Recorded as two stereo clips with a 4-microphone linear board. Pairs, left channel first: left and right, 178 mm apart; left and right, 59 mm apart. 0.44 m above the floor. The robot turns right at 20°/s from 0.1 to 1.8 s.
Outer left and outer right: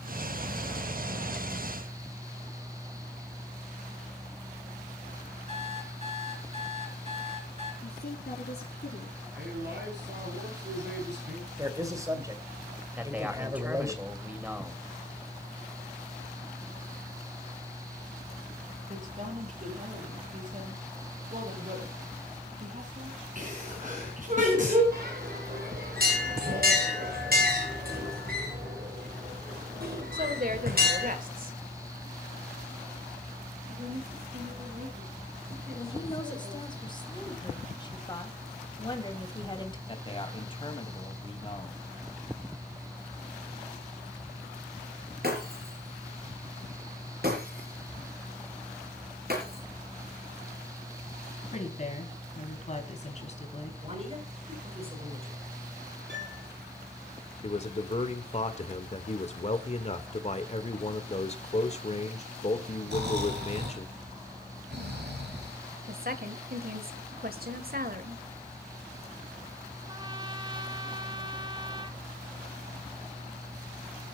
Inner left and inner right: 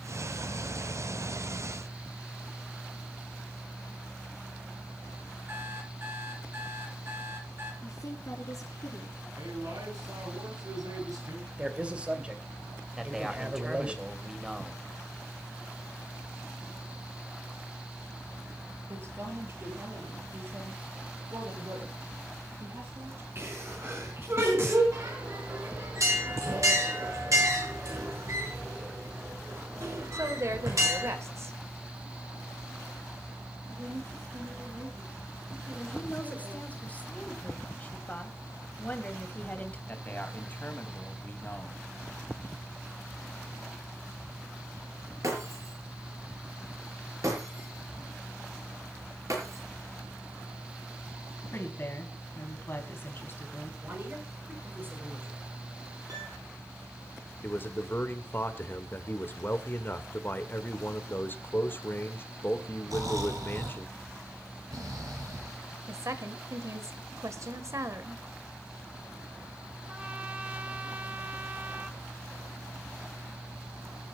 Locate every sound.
5.5 s an alarm clock: 40° right (ahead or behind), 3 m
7.8 s a woman speaking: 65° left (ahead or behind), 4.5 m
9.3 s a man speaking: 80° right, 8.5 m
11.6 s a man speaking: 20° right (ahead or behind), 2 m
13.0 s a man speaking: 10° right (ahead or behind), 2 m
18.9 s a woman speaking: 45° right (ahead or behind), 8 m
23.4 s a sneeze: 45° right (ahead or behind), 6 m
24.9 s a bell: 60° right (ahead or behind), 7 m
30.1 s a woman speaking: 50° right (ahead or behind), 2.0 m
33.7 s a woman speaking: 55° right (ahead or behind), 7.5 m
35.8 s a woman speaking: 25° left (ahead or behind), 2.5 m
39.9 s a man speaking: 30° left (ahead or behind), 2.5 m
45.2 s breaking glass: 65° right (ahead or behind), 6 m
51.5 s a woman speaking: 40° left (ahead or behind), 3.5 m
53.8 s a man speaking: 35° right (ahead or behind), 7 m
56.1 s a piano: 85° right, 9.5 m
57.4 s a man speaking: 40° left (ahead or behind), 1.6 m
62.9 s snoring: 75° right (ahead or behind), 6 m
65.9 s a woman speaking: 60° right (ahead or behind), 1.5 m
69.9 s a trumpet: 25° right (ahead or behind), 0.9 m